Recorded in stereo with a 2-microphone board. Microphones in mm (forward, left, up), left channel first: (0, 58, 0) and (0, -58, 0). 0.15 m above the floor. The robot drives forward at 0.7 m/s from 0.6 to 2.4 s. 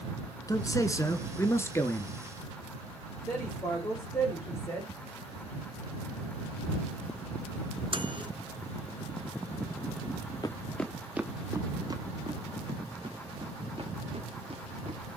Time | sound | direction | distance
0.5 | a man speaking | 30° left (ahead or behind) | 1.6 m
3.3 | a man speaking | 25° left (ahead or behind) | 7.5 m
7.9 | a microwave | 50° right (ahead or behind) | 1.1 m
10.4 | footsteps | 35° left (ahead or behind) | 0.9 m